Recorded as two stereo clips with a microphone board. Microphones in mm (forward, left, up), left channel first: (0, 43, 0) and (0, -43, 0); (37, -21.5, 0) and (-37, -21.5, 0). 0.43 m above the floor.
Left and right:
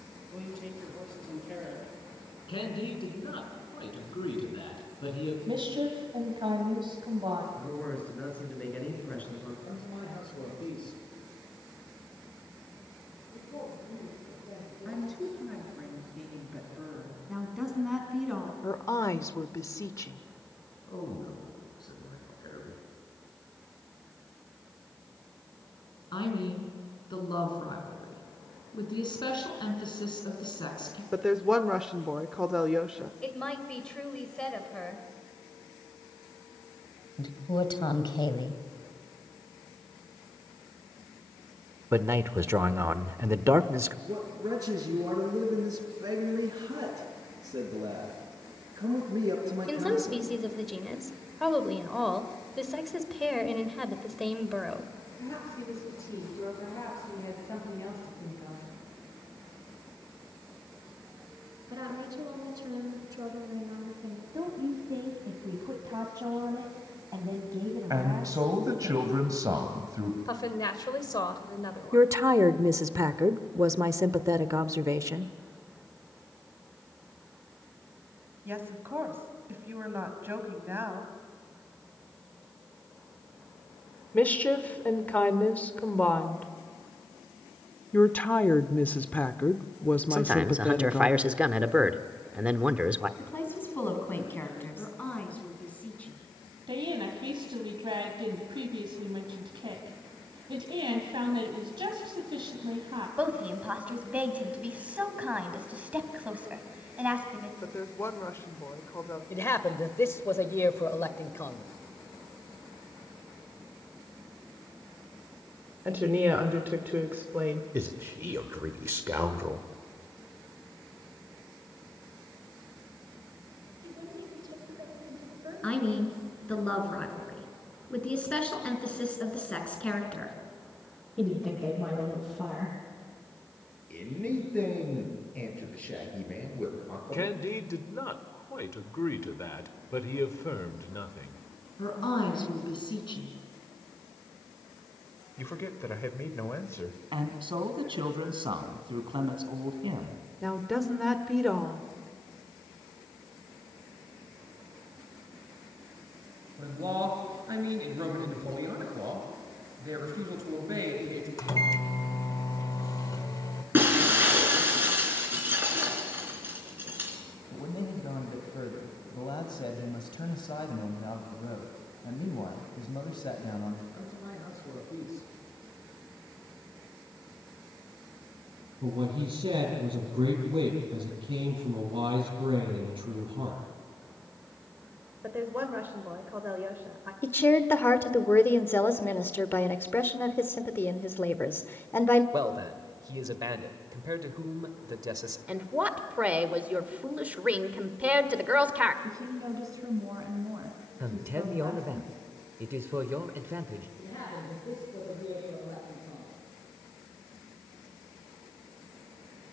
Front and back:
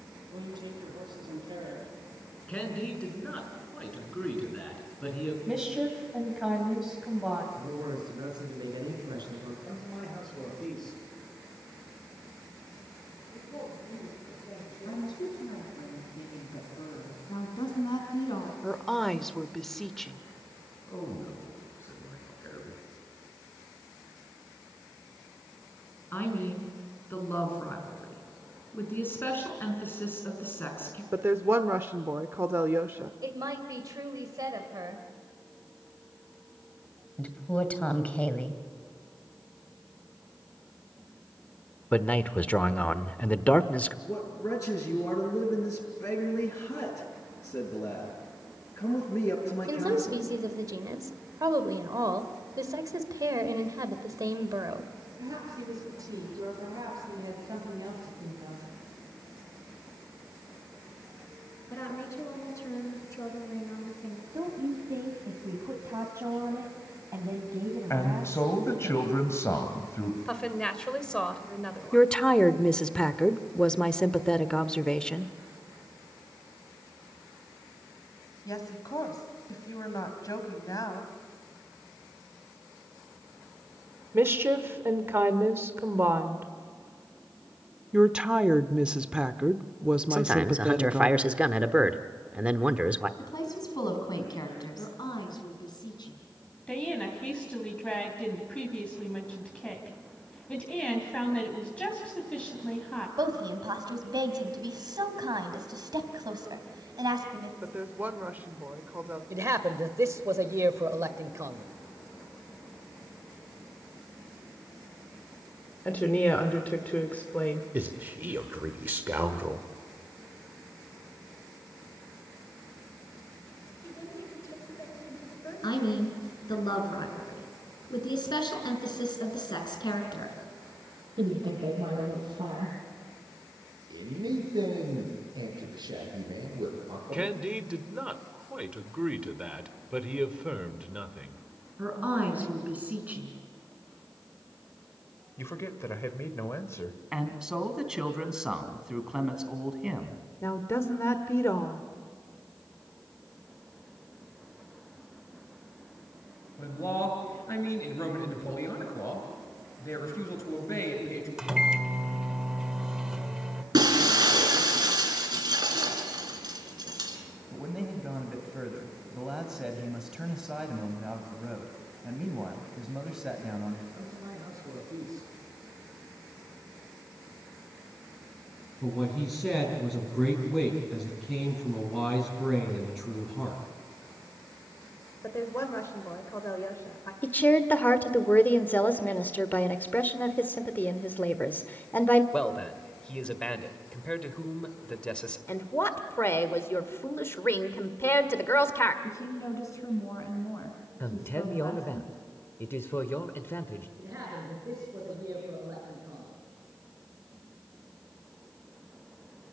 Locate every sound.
0.3 s a man speaking: 175° left, 9 m
2.5 s a man speaking: 75° left, 6.5 m
5.5 s a woman speaking: 95° right, 3 m
7.5 s a man speaking: 165° left, 5.5 m
9.6 s a man speaking: 85° left, 9 m
13.3 s a woman speaking: 65° left, 9.5 m
14.8 s a woman speaking: straight ahead, 6.5 m
17.3 s a woman speaking: 5° right, 4 m
18.6 s a woman speaking: 85° left, 1.1 m
20.9 s a man speaking: 55° left, 6 m
26.1 s a woman speaking: 65° left, 5 m
31.1 s a woman speaking: 165° right, 0.8 m
33.2 s a woman speaking: 170° left, 2.5 m
37.2 s a woman speaking: 70° left, 2 m
41.9 s a man speaking: 55° right, 0.9 m
44.0 s a man speaking: 45° right, 6.5 m
49.7 s a woman speaking: straight behind, 1.8 m
55.2 s a woman speaking: 145° left, 8.5 m
61.7 s a woman speaking: 45° right, 6.5 m
64.3 s a woman speaking: 135° right, 2.5 m
67.9 s a man speaking: 50° right, 2 m
70.2 s a woman speaking: 75° left, 1.8 m
71.9 s a woman speaking: 70° right, 1.0 m
78.5 s a woman speaking: 30° right, 3.5 m
84.1 s a woman speaking: 150° left, 1.6 m
87.9 s a woman speaking: 120° left, 0.8 m
90.1 s a man speaking: 135° right, 1.0 m
93.2 s a woman speaking: 25° left, 4.5 m
94.8 s a woman speaking: 15° left, 5 m
96.7 s a woman speaking: 70° right, 3 m
103.2 s a woman speaking: 160° right, 3.5 m
107.6 s a woman speaking: 130° left, 1.6 m
109.3 s a man speaking: 140° left, 1.3 m
115.8 s a woman speaking: 45° right, 1.6 m
117.7 s a man speaking: 130° right, 1.2 m
123.8 s a woman speaking: 45° right, 7 m
125.6 s a woman speaking: 15° left, 5 m
131.2 s a woman speaking: straight behind, 9 m
133.9 s a man speaking: 165° left, 7 m
137.1 s a man speaking: 115° left, 1.5 m
141.8 s a woman speaking: 110° left, 5.5 m
145.4 s a man speaking: 40° left, 1.7 m
147.1 s a man speaking: 100° right, 3 m
150.4 s a woman speaking: straight ahead, 1.3 m
156.6 s a man speaking: 45° right, 7 m
161.4 s a microwave: 105° left, 1.4 m
163.7 s breaking glass: 155° right, 3 m
167.5 s a man speaking: 100° left, 2 m
173.9 s a man speaking: 140° left, 6.5 m
178.8 s a man speaking: 80° right, 4.5 m
185.2 s a woman speaking: 35° right, 1.8 m
187.2 s a woman speaking: 45° left, 1.4 m
192.3 s a man speaking: 70° right, 1.7 m
195.5 s a woman speaking: 25° right, 1.6 m
199.0 s a woman speaking: 45° right, 4.5 m
201.0 s a man speaking: 40° right, 1.4 m
204.0 s a man speaking: 125° left, 6 m